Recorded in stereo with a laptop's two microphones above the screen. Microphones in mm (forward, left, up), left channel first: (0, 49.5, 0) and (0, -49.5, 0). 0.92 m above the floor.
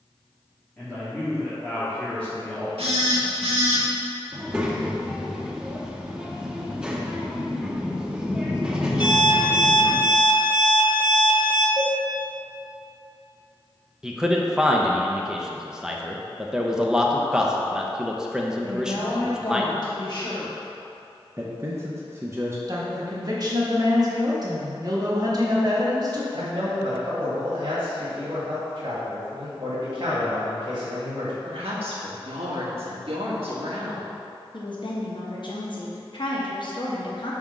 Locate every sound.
0.8 s a man speaking: 15° left (ahead or behind), 1.9 m
2.8 s a phone buzzing: 80° right, 1.2 m
4.3 s a child speaking: 10° right (ahead or behind), 0.6 m
9.0 s an alarm clock: 55° left (ahead or behind), 1.0 m
11.8 s a cowbell: 50° right (ahead or behind), 1.0 m
14.0 s a man speaking: 5° right (ahead or behind), 0.5 m
18.6 s a woman speaking: 45° left (ahead or behind), 1.4 m
21.4 s a man speaking: 30° right (ahead or behind), 0.6 m
22.7 s a woman speaking: 45° right (ahead or behind), 1.1 m
26.3 s a man speaking: 50° right (ahead or behind), 1.7 m
31.4 s a woman speaking: 75° right (ahead or behind), 1.5 m
34.5 s a woman speaking: 55° left (ahead or behind), 1.2 m